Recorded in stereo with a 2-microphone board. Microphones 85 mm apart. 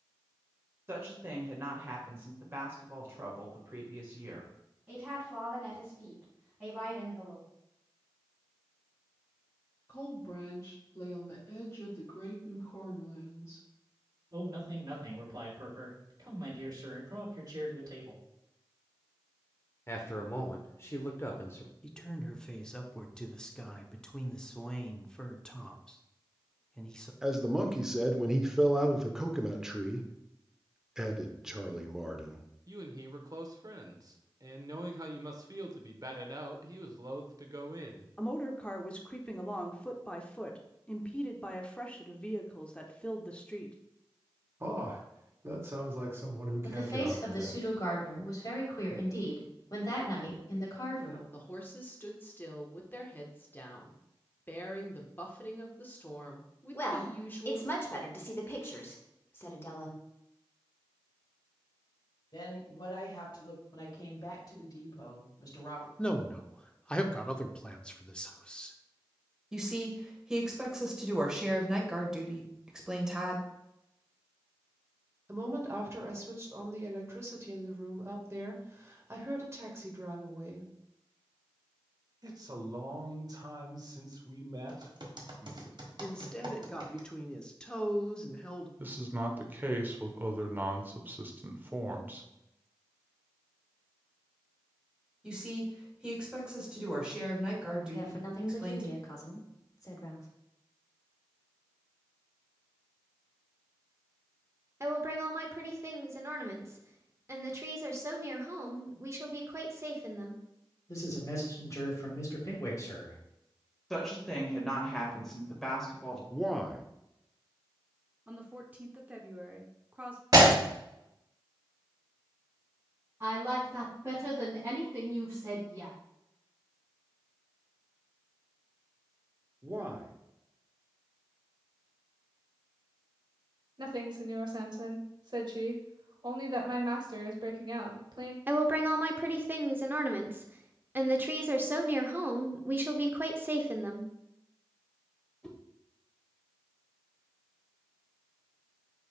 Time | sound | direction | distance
0.9 | a woman speaking | 30° right (ahead or behind) | 1.4 m
4.9 | a woman speaking | 20° right (ahead or behind) | 3 m
9.9 | a woman speaking | 35° left (ahead or behind) | 1.9 m
14.3 | a man speaking | 45° right (ahead or behind) | 3.5 m
19.9 | a man speaking | 30° left (ahead or behind) | 0.9 m
21.8 | a man speaking | 10° left (ahead or behind) | 0.8 m
27.2 | a man speaking | 5° right (ahead or behind) | 0.9 m
32.7 | a man speaking | 45° right (ahead or behind) | 1.0 m
38.2 | a woman speaking | 15° left (ahead or behind) | 0.8 m
44.6 | a man speaking | 30° right (ahead or behind) | 1.5 m
46.6 | a woman speaking | 50° left (ahead or behind) | 3 m
51.3 | a woman speaking | 20° left (ahead or behind) | 1.1 m
56.7 | a woman speaking | 30° left (ahead or behind) | 1.5 m
62.3 | a woman speaking | 60° left (ahead or behind) | 2.5 m
63.7 | a woman speaking | 50° left (ahead or behind) | 2 m
66.0 | a man speaking | 10° left (ahead or behind) | 0.7 m
69.5 | a woman speaking | 5° right (ahead or behind) | 1.5 m
75.3 | a woman speaking | 35° right (ahead or behind) | 1.6 m
82.2 | a man speaking | 50° right (ahead or behind) | 1.4 m
84.7 | typing on a keyboard | 60° right (ahead or behind) | 1.5 m
86.0 | a woman speaking | 10° left (ahead or behind) | 0.8 m
88.8 | a man speaking | 25° right (ahead or behind) | 1.0 m
95.2 | a woman speaking | 15° right (ahead or behind) | 3.5 m
97.8 | a woman speaking | 45° left (ahead or behind) | 1.7 m
104.8 | a woman speaking | 35° right (ahead or behind) | 1.3 m
110.9 | a man speaking | 40° left (ahead or behind) | 2.5 m
113.9 | a woman speaking | 5° left (ahead or behind) | 1.7 m
116.3 | a man speaking | centre (ahead or behind) | 0.8 m
118.3 | a woman speaking | 20° right (ahead or behind) | 0.8 m
120.3 | breaking glass | 45° right (ahead or behind) | 3 m
123.2 | a woman speaking | 35° right (ahead or behind) | 3.5 m
129.6 | a man speaking | 30° right (ahead or behind) | 1.2 m
133.8 | a woman speaking | 60° right (ahead or behind) | 1.4 m
138.5 | a woman speaking | 25° right (ahead or behind) | 0.8 m
145.4 | a whoosh | 10° left (ahead or behind) | 1.3 m